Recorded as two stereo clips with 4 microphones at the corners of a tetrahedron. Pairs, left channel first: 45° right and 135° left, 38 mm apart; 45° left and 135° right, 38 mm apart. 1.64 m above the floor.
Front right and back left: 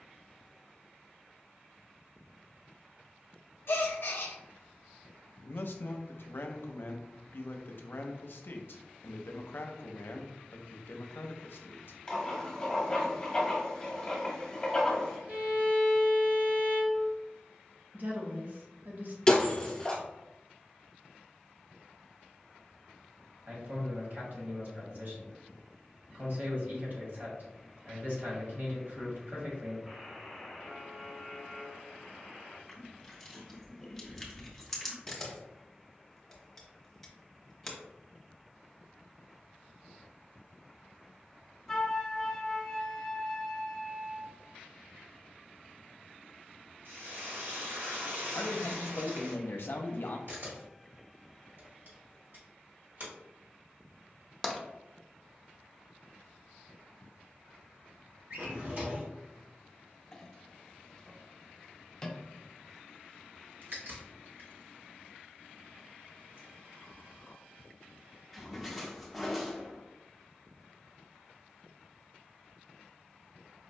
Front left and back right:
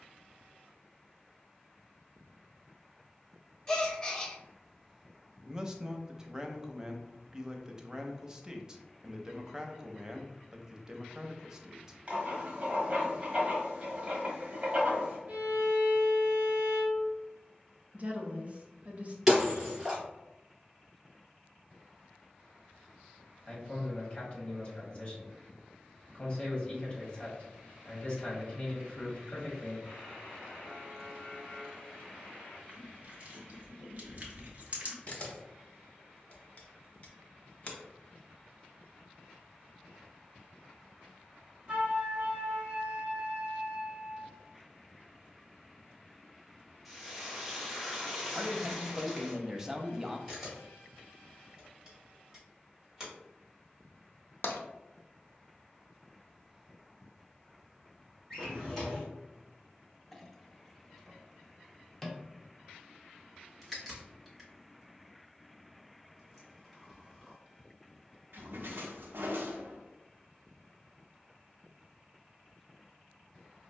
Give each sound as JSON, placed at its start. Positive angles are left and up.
{"t": 3.7, "sound": "a gasp", "azimuth_deg": -30, "distance_m": 0.5}
{"t": 5.4, "sound": "a man speaking", "azimuth_deg": -65, "distance_m": 0.5}
{"t": 12.1, "sound": "writing", "azimuth_deg": -105, "distance_m": 1.0}
{"t": 15.3, "sound": "a violin", "azimuth_deg": 175, "distance_m": 1.1}
{"t": 17.9, "sound": "a woman speaking", "azimuth_deg": 175, "distance_m": 0.7}
{"t": 19.3, "sound": "breaking glass", "azimuth_deg": -80, "distance_m": 1.7}
{"t": 23.5, "sound": "a man speaking", "azimuth_deg": 100, "distance_m": 1.4}
{"t": 29.9, "sound": "a buzzer", "azimuth_deg": 95, "distance_m": 1.2}
{"t": 32.7, "sound": "crushing", "azimuth_deg": -135, "distance_m": 1.0}
{"t": 35.1, "sound": "a camera shutter", "azimuth_deg": 30, "distance_m": 1.0}
{"t": 41.7, "sound": "a flute", "azimuth_deg": -120, "distance_m": 1.1}
{"t": 46.9, "sound": "frying", "azimuth_deg": 135, "distance_m": 0.8}
{"t": 48.4, "sound": "a man speaking", "azimuth_deg": -60, "distance_m": 0.5}
{"t": 50.3, "sound": "a camera shutter", "azimuth_deg": 145, "distance_m": 2.0}
{"t": 54.4, "sound": "tapping", "azimuth_deg": 35, "distance_m": 0.5}
{"t": 58.3, "sound": "a drawer", "azimuth_deg": 120, "distance_m": 1.5}
{"t": 60.1, "sound": "a clink", "azimuth_deg": -20, "distance_m": 0.6}
{"t": 63.6, "sound": "a crack", "azimuth_deg": 125, "distance_m": 1.1}
{"t": 68.3, "sound": "a splash", "azimuth_deg": -140, "distance_m": 0.6}